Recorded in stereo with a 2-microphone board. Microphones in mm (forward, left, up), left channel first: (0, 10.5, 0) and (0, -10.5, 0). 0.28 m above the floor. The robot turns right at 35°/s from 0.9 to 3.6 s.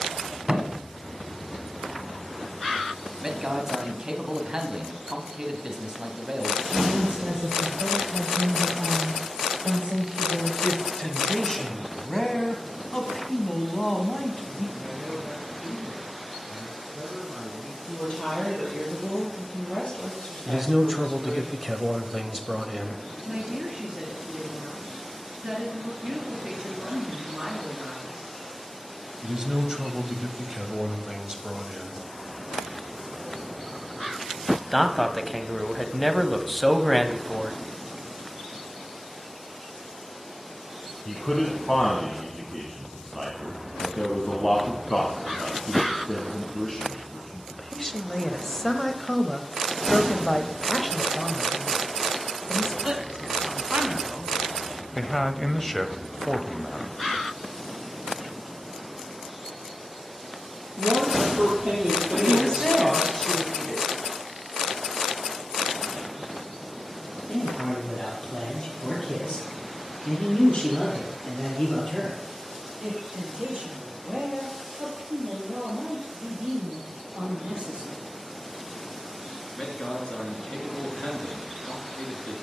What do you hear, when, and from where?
0.5 s a thud: 55° right (ahead or behind), 1.1 m
3.2 s a man speaking: 20° right (ahead or behind), 2 m; by 6.5 s 30° right (ahead or behind), 2 m
6.6 s a woman speaking: 75° right (ahead or behind), 7 m
10.6 s a man speaking: 35° left (ahead or behind), 2.5 m
14.8 s a man speaking: 45° left (ahead or behind), 3 m
17.9 s a woman speaking: 65° left (ahead or behind), 7 m
20.5 s a man speaking: 15° right (ahead or behind), 0.9 m
23.2 s a woman speaking: 65° right (ahead or behind), 4 m
29.2 s a man speaking: 35° right (ahead or behind), 1.6 m
34.7 s a man speaking: 10° left (ahead or behind), 1.3 m
41.0 s a man speaking: 45° left (ahead or behind), 2.0 m
47.5 s a woman speaking: 25° left (ahead or behind), 1.2 m
52.8 s a woman speaking: 55° right (ahead or behind), 2 m
55.0 s a man speaking: 25° left (ahead or behind), 1.1 m
60.8 s a woman speaking: 70° right (ahead or behind), 7.5 m
62.1 s a woman speaking: 45° left (ahead or behind), 2.5 m
67.3 s a man speaking: 55° left (ahead or behind), 6.5 m
72.8 s a man speaking: 80° right, 6 m
79.6 s a man speaking: 70° left (ahead or behind), 4 m